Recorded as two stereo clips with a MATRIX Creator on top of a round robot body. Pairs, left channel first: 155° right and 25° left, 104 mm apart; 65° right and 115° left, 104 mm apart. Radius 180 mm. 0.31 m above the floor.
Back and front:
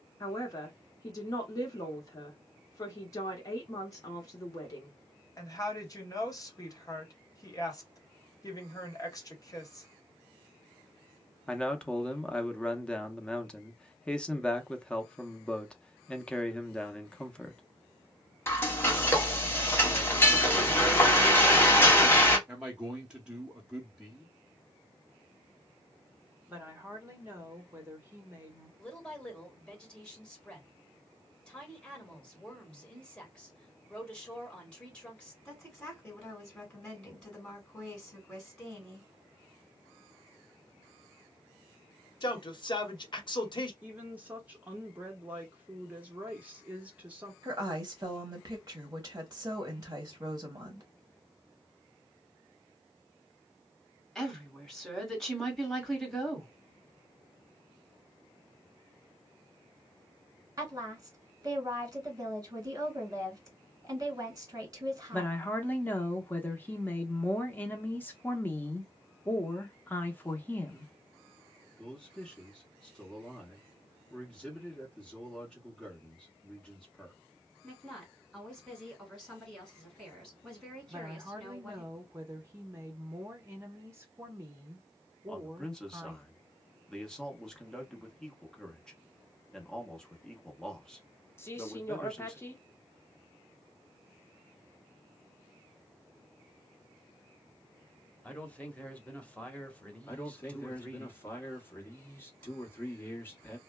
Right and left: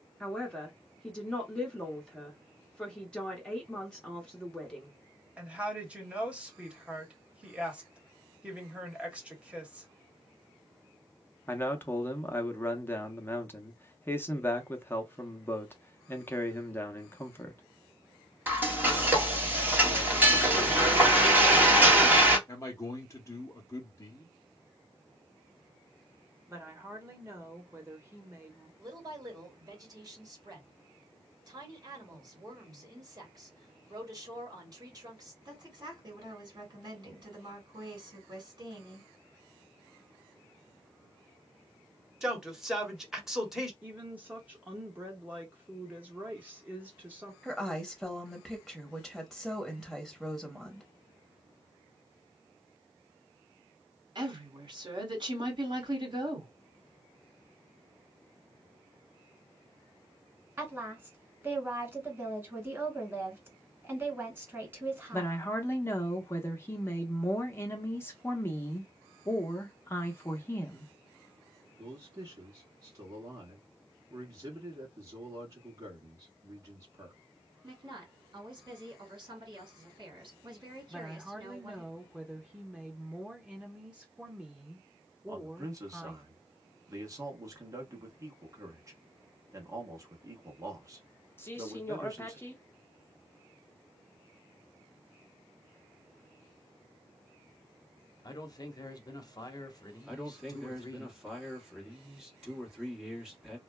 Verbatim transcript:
However, he did not live long with her, for he died eight months after the wedding. "And how did you know, sweetheart?" he asked, giving her an extra kiss. I now told him I would run down the mountain, hasten back with help from a boat, and carry him down in comfort. Am I going to do a good deed? But I hardly know whether he may. Little by little, vegetation spread. Tiny animals, worms, insects, rode ashore on tree trunks. That's exactly what I was recommending to the Marquês of Guestini. Doubt of savage exultation. Even such unbread-like food as rice is to some. Her eyes fell on the picture which had so enticed Rosamond. Everywhere, sir, that she might be likely to go. At last, they arrived at the village where the ogre lived, and they went straight to his house. But I hardly know whether he made more enemies for me, or I for him. Those fishes, still alive, were exhibited at the Zoological Gardens, Regent's Park. McNutt, always busy over somebody else's affairs, was very curious to know, know, what know whether he made more enemies for me, or on the prince's I... side, the assault was conducted with equal courage, and almost with equal loss. Si, Signor Apache? I don't think there has been a fire for these. I don't think there has been a fire for these two or three years, Pet.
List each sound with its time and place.
0.2 s a man speaking: 145° right, 1.1 m
5.4 s a woman speaking: 175° right, 1.5 m
11.5 s a man speaking: 90° right, 0.9 m
18.5 s frying: 165° left, 1.3 m
22.5 s a man speaking: 55° right, 0.9 m
26.5 s a woman speaking: 70° left, 1.4 m
28.8 s a woman speaking: 130° left, 1.8 m
35.5 s a woman speaking: 120° left, 1.9 m
42.2 s a man speaking: 165° right, 1.2 m
43.8 s a woman speaking: 70° left, 1.1 m
47.4 s a woman speaking: 25° left, 1.1 m
54.1 s a woman speaking: 120° left, 1.6 m
60.6 s a woman speaking: 55° left, 1.8 m
65.1 s a woman speaking: 105° right, 0.9 m
71.8 s a man speaking: 125° left, 1.3 m
77.6 s a woman speaking: 125° left, 1.9 m
80.9 s a woman speaking: 45° left, 0.9 m
85.3 s a man speaking: 125° left, 1.2 m
91.4 s a man speaking: 115° right, 1.0 m
98.2 s a man speaking: 85° right, 1.1 m
100.1 s a man speaking: 170° right, 1.4 m